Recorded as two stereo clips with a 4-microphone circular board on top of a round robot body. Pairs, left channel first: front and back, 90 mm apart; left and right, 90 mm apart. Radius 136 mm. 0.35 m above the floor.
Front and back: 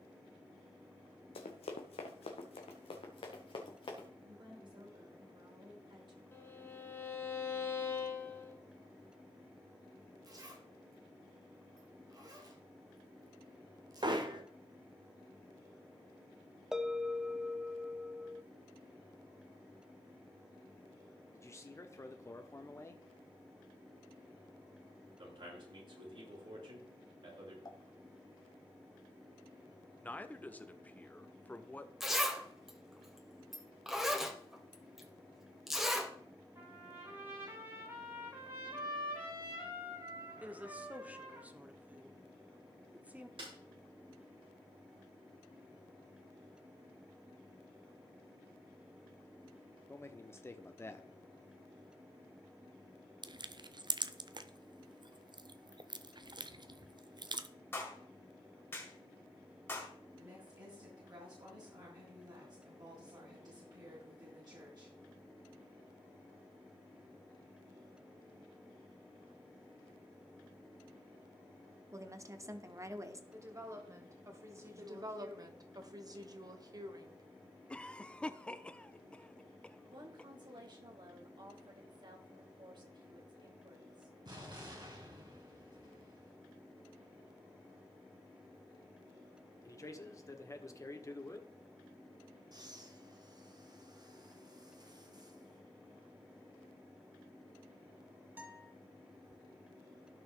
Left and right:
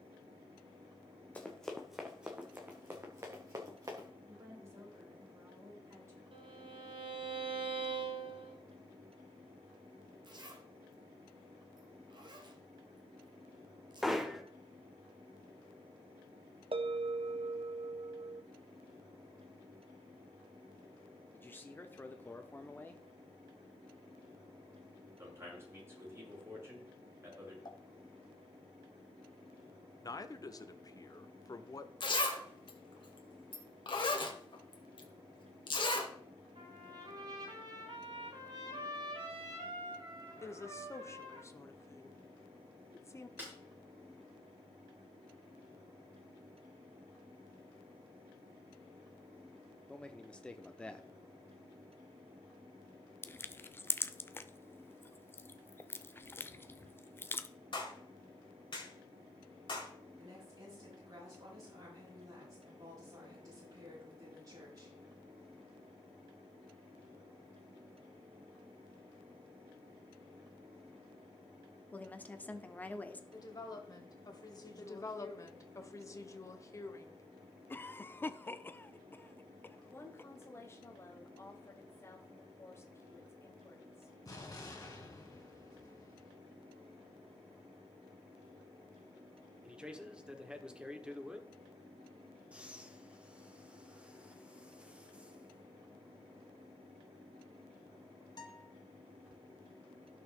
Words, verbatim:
See her throw the chloroform away? Sometimes meets with evil fortune at other times. Neither does it appear from what... It is a social sort of thing. It seems... Don't make any mistake about that. On his arm had relaxed, and Balthasar had disappeared within the church. Well, they must have something right away. The development of residual, the development hearing. Of residual hearing. One consolation alone offered itself in the course of Hewitt's inquiries. Any traces that the head was carried to the wood?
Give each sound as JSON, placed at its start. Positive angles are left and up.
{"t": 1.4, "sound": "running footsteps", "azimuth_deg": 15, "distance_m": 1.5}
{"t": 4.2, "sound": "a woman speaking", "azimuth_deg": -150, "distance_m": 6.5}
{"t": 6.3, "sound": "a violin", "azimuth_deg": -65, "distance_m": 1.9}
{"t": 10.2, "sound": "a zipper", "azimuth_deg": -130, "distance_m": 2.0}
{"t": 14.0, "sound": "hammering", "azimuth_deg": -175, "distance_m": 1.5}
{"t": 16.7, "sound": "a bell", "azimuth_deg": -95, "distance_m": 0.8}
{"t": 21.3, "sound": "a man speaking", "azimuth_deg": 35, "distance_m": 1.1}
{"t": 25.2, "sound": "a man speaking", "azimuth_deg": -150, "distance_m": 6.5}
{"t": 27.6, "sound": "a pop", "azimuth_deg": 50, "distance_m": 1.9}
{"t": 30.0, "sound": "a man speaking", "azimuth_deg": 65, "distance_m": 1.2}
{"t": 32.0, "sound": "a zipper", "azimuth_deg": 95, "distance_m": 2.5}
{"t": 36.5, "sound": "a trumpet", "azimuth_deg": -120, "distance_m": 6.5}
{"t": 40.4, "sound": "a woman speaking", "azimuth_deg": 115, "distance_m": 1.3}
{"t": 43.4, "sound": "a snare drum", "azimuth_deg": -160, "distance_m": 6.0}
{"t": 49.9, "sound": "a man speaking", "azimuth_deg": 25, "distance_m": 1.0}
{"t": 53.2, "sound": "crushing", "azimuth_deg": 150, "distance_m": 0.8}
{"t": 57.7, "sound": "a clap", "azimuth_deg": 65, "distance_m": 5.0}
{"t": 60.2, "sound": "a woman speaking", "azimuth_deg": -140, "distance_m": 6.5}
{"t": 71.9, "sound": "a woman speaking", "azimuth_deg": 150, "distance_m": 1.3}
{"t": 73.3, "sound": "a woman speaking", "azimuth_deg": 125, "distance_m": 2.5}
{"t": 74.8, "sound": "a woman speaking", "azimuth_deg": 140, "distance_m": 1.7}
{"t": 77.7, "sound": "a cough", "azimuth_deg": 65, "distance_m": 0.9}
{"t": 79.9, "sound": "a woman speaking", "azimuth_deg": 150, "distance_m": 2.0}
{"t": 84.2, "sound": "an explosion", "azimuth_deg": 140, "distance_m": 3.0}
{"t": 89.7, "sound": "a man speaking", "azimuth_deg": -20, "distance_m": 1.8}
{"t": 92.5, "sound": "breathing", "azimuth_deg": -165, "distance_m": 1.7}
{"t": 98.4, "sound": "a guitar", "azimuth_deg": 110, "distance_m": 2.5}